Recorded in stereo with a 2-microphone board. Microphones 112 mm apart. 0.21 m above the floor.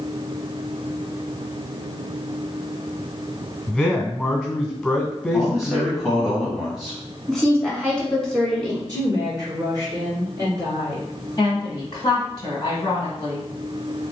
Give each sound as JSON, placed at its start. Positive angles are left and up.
{"t": 3.7, "sound": "a man speaking", "side_deg": 5, "distance_m": 1.7}
{"t": 5.3, "sound": "a man speaking", "side_deg": 0, "distance_m": 1.3}
{"t": 7.3, "sound": "a woman speaking", "side_deg": 5, "distance_m": 1.7}
{"t": 8.9, "sound": "a woman speaking", "side_deg": -30, "distance_m": 1.9}
{"t": 11.4, "sound": "a woman speaking", "side_deg": 35, "distance_m": 1.3}